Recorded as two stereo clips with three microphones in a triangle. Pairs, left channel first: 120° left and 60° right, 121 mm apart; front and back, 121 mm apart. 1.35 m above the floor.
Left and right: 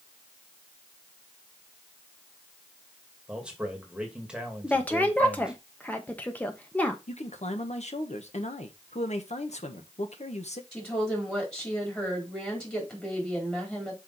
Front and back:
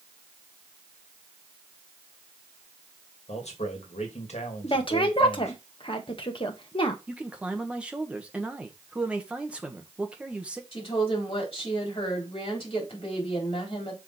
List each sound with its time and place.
3.3 s a man speaking: 20° left, 2 m
4.6 s a woman speaking: 45° left, 1.5 m
7.1 s a man speaking: 100° left, 1.4 m
10.7 s a woman speaking: 45° left, 4 m